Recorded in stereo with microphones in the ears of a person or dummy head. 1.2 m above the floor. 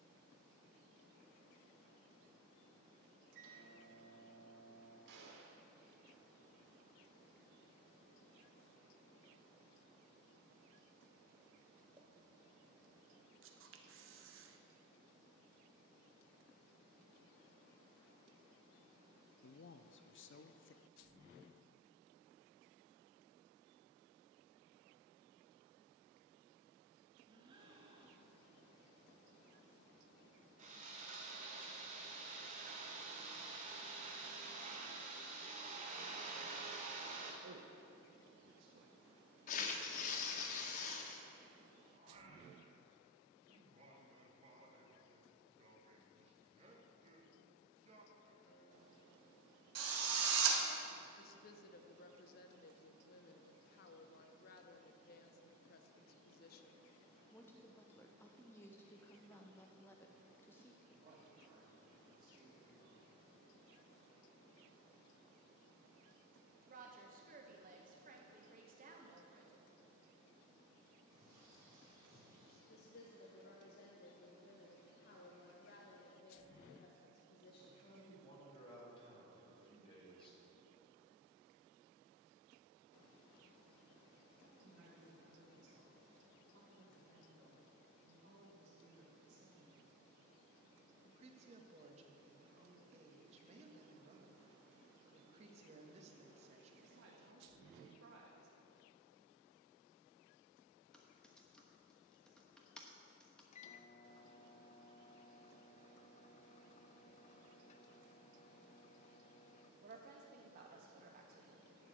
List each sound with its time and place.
3.3 s a microwave: 65° right (ahead or behind), 2.5 m
5.1 s a gunshot: 65° right (ahead or behind), 1.5 m
12.0 s a pop: 10° right (ahead or behind), 0.8 m
13.4 s a camera shutter: 60° right (ahead or behind), 0.8 m
19.4 s a man speaking: 50° left (ahead or behind), 0.5 m
27.3 s a gasp: 35° right (ahead or behind), 1.0 m
30.6 s sawing: 45° right (ahead or behind), 1.1 m
37.4 s a man speaking: 65° right (ahead or behind), 1.0 m
39.5 s tearing paper: 55° left (ahead or behind), 1.1 m
41.9 s singing: 30° right (ahead or behind), 1.3 m
48.4 s a guitar: 65° left (ahead or behind), 3.5 m
49.8 s a drill: 80° right, 1.7 m
51.2 s a woman speaking: 55° left (ahead or behind), 0.9 m
57.3 s a woman speaking: 5° left (ahead or behind), 0.8 m
60.8 s a man speaking: 50° right (ahead or behind), 2.5 m
66.7 s a woman speaking: 45° right (ahead or behind), 1.3 m
71.1 s a bird: 30° right (ahead or behind), 2.5 m
72.7 s a woman speaking: 55° left (ahead or behind), 1.0 m
77.6 s a man speaking: 35° left (ahead or behind), 3.5 m
84.4 s a woman speaking: 65° right (ahead or behind), 3 m
91.0 s a woman speaking: 35° right (ahead or behind), 1.4 m
96.8 s a woman speaking: 70° right (ahead or behind), 1.6 m
100.9 s typing on a keyboard: 10° left (ahead or behind), 1.1 m
103.5 s a microwave: 45° left (ahead or behind), 0.6 m
109.8 s a woman speaking: 50° right (ahead or behind), 1.4 m